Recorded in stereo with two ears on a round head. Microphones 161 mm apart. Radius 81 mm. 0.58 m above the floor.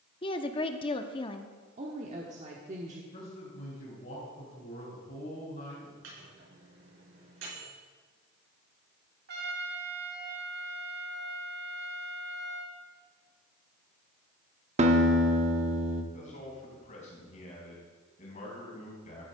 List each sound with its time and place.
0.2 s a woman speaking: 25° left (ahead or behind), 0.8 m
1.8 s a woman speaking: 35° right (ahead or behind), 1.2 m
3.1 s a man speaking: 50° left (ahead or behind), 3.5 m
6.0 s a microwave: 75° right (ahead or behind), 6 m
9.3 s a trumpet: 60° right (ahead or behind), 2 m
14.8 s a guitar: 35° right (ahead or behind), 1.0 m
16.1 s a man speaking: 40° left (ahead or behind), 3.5 m